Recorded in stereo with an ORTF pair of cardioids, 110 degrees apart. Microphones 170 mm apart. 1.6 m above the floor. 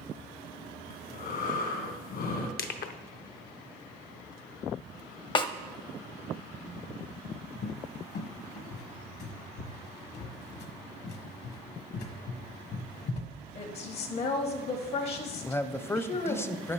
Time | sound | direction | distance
0.9 | breathing | 65° left | 1.6 m
2.6 | crushing | 65° left | 0.7 m
5.3 | a snare drum | 30° left | 0.7 m
7.6 | a cupboard door | 65° left | 1.5 m
13.6 | a woman speaking | 70° left | 1.4 m
15.4 | a man speaking | 15° left | 0.6 m